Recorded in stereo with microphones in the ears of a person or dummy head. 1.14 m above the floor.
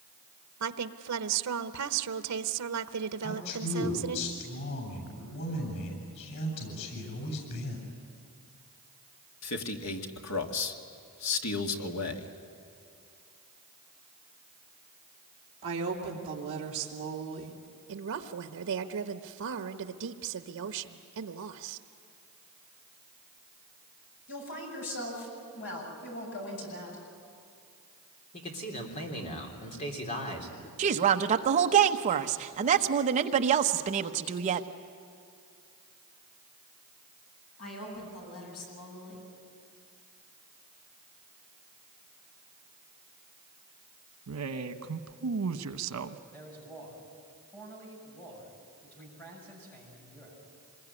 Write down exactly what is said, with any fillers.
I think Fletta's strong pastoral tastes are likely to develop How themselves in it. Strong and womanly and gentle she had always been. Fifty-eight across. Steals away. I opened the letter slowly. In rough weather, they are driven far into the deeps of the ocean and lost. You'll find yourself... well, we won't go into that. You can see them plainly now, in Stacy's eyes. She's rounded up the whole gang for us, and that's more than anybody else has been able to do yet. I opened the letter slowly. Ray, compose yourself. There is war, formerly war, between France and Spain and Europe.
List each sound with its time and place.
0.6 s a woman speaking: 80° right, 0.9 m
3.2 s a man speaking: 60° left (ahead or behind), 8.5 m
9.4 s a man speaking: 80° left, 2 m
15.6 s a woman speaking: 30° right (ahead or behind), 3.5 m
17.9 s a woman speaking: 75° right (ahead or behind), 1.1 m
24.3 s a woman speaking: 65° left (ahead or behind), 7.5 m
28.3 s a man speaking: 40° left (ahead or behind), 3.5 m
30.8 s a woman speaking: 35° right (ahead or behind), 1.1 m
37.6 s a woman speaking: 75° left (ahead or behind), 8.5 m
44.3 s a woman speaking: 80° right, 1.2 m
46.3 s a man speaking: 10° left (ahead or behind), 7.5 m